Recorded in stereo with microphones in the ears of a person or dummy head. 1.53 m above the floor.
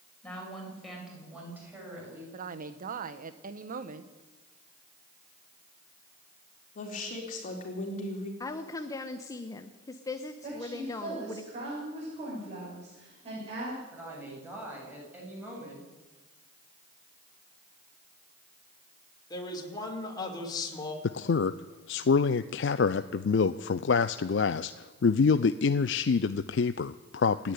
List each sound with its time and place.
0.2 s a woman speaking: centre (ahead or behind), 8 m; by 2.2 s 20° right (ahead or behind), 9.5 m
2.3 s a woman speaking: 50° right (ahead or behind), 1.4 m
6.8 s a woman speaking: 40° left (ahead or behind), 4 m
8.4 s a woman speaking: 15° left (ahead or behind), 1.0 m
10.4 s a woman speaking: 40° right (ahead or behind), 7.5 m
13.9 s a woman speaking: 15° right (ahead or behind), 8.5 m
19.3 s a man speaking: 30° left (ahead or behind), 5 m
21.0 s a man speaking: 55° left (ahead or behind), 0.6 m